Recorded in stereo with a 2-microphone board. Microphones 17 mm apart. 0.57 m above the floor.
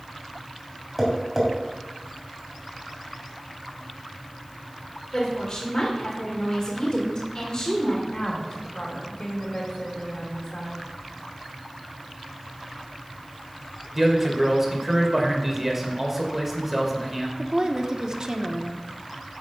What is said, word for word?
Therefore, she might have heard a noise if you didn't, and she might now to the brother, giving the red fiddler on the side. The other two girls, encouraged by her enthusiasm, also placed themselves in the hand. The boy lifted his chin a little.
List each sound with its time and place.
1.0 s tapping: 20° right (ahead or behind), 3 m
5.1 s a woman speaking: 55° left (ahead or behind), 2 m
8.1 s a woman speaking: 70° left (ahead or behind), 2 m
13.9 s a man speaking: 15° right (ahead or behind), 2 m
17.4 s a woman speaking: 35° right (ahead or behind), 0.8 m